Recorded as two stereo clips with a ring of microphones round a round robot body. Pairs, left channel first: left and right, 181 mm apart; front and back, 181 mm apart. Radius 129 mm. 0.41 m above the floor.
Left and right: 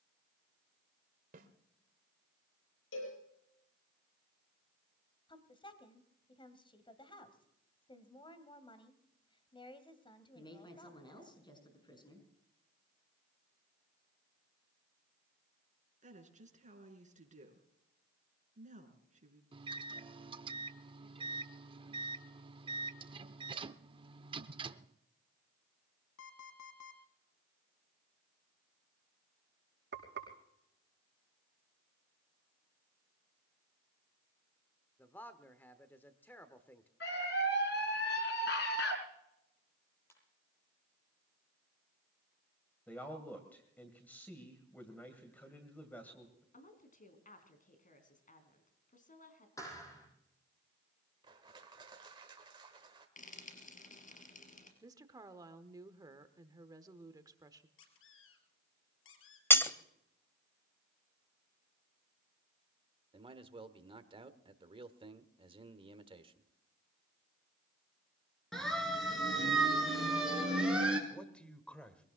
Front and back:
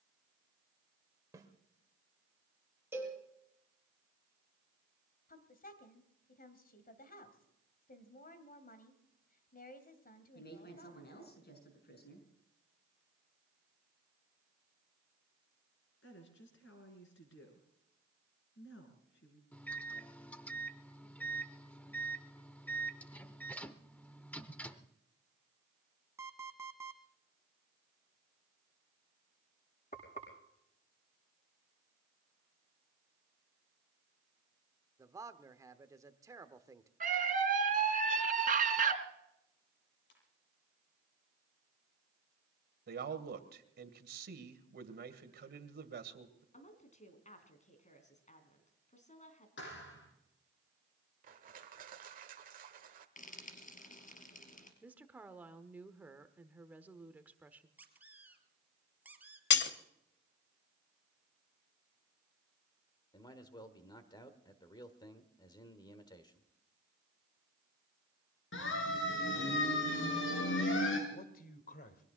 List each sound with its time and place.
1.3 s a snare drum: 110° right, 2.0 m
2.9 s a cowbell: 105° left, 6.5 m
5.3 s a woman speaking: 30° left, 2.5 m
10.3 s a woman speaking: 25° left, 5.5 m
16.0 s a woman speaking: 40° right, 5.5 m
19.5 s a microwave: 75° right, 0.6 m
26.2 s an alarm clock: 105° left, 1.9 m
29.9 s frying: 65° right, 5.5 m
35.0 s a man speaking: 150° left, 1.1 m
37.0 s a scream: 140° left, 4 m
40.1 s a ringtone: 15° left, 9.5 m
42.9 s a man speaking: 170° left, 2 m
46.5 s a woman speaking: 50° left, 4 m
49.6 s a thud: 15° left, 8.5 m
51.2 s crushing: 150° right, 1.2 m
53.2 s frying: 45° left, 4 m
54.8 s a woman speaking: 115° right, 1.1 m
57.8 s a squeak: 100° left, 2.5 m
59.5 s breaking glass: 15° left, 1.3 m
63.1 s a man speaking: 55° right, 1.5 m
68.5 s a siren: 5° left, 7 m; by 71.0 s 5° right, 6 m
71.1 s a man speaking: 5° left, 2 m